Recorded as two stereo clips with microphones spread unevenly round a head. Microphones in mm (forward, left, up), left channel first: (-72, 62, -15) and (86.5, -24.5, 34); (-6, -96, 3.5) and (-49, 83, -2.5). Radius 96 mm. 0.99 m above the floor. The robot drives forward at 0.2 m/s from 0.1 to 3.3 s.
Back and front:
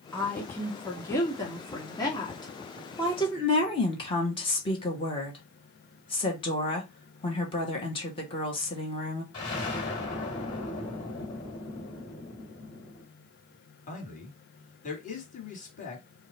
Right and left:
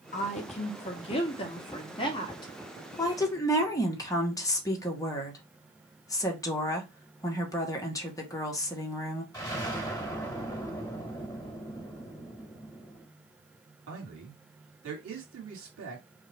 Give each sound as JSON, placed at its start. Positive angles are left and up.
{"t": 0.1, "sound": "a woman speaking", "azimuth_deg": -130, "distance_m": 1.2}
{"t": 3.0, "sound": "a woman speaking", "azimuth_deg": -150, "distance_m": 1.1}
{"t": 9.3, "sound": "an explosion", "azimuth_deg": -150, "distance_m": 2.0}
{"t": 13.9, "sound": "a man speaking", "azimuth_deg": 105, "distance_m": 1.9}